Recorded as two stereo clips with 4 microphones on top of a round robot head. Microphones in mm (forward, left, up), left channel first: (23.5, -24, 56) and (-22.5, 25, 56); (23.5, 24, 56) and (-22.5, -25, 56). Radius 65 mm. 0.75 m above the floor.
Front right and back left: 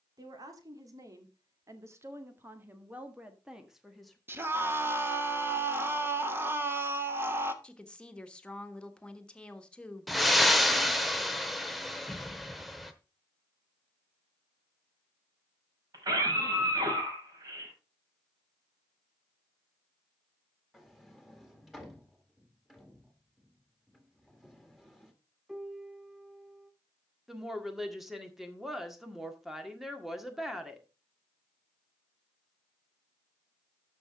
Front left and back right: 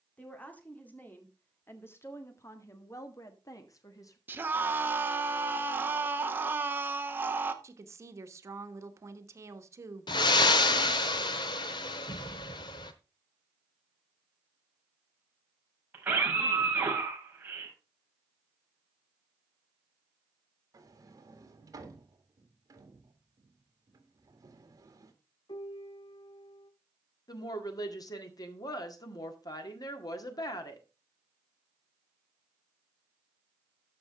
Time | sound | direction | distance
0.2 | a woman speaking | 115° left | 2.5 m
4.3 | a scream | 175° left | 1.6 m
7.6 | a woman speaking | 115° right | 1.3 m
10.1 | breathing | 45° left | 0.9 m
15.9 | a scream | 165° left | 5.5 m
20.7 | a sliding door | 140° right | 2.0 m
25.5 | a piano | 50° left | 1.2 m
27.3 | a woman speaking | 50° left | 1.8 m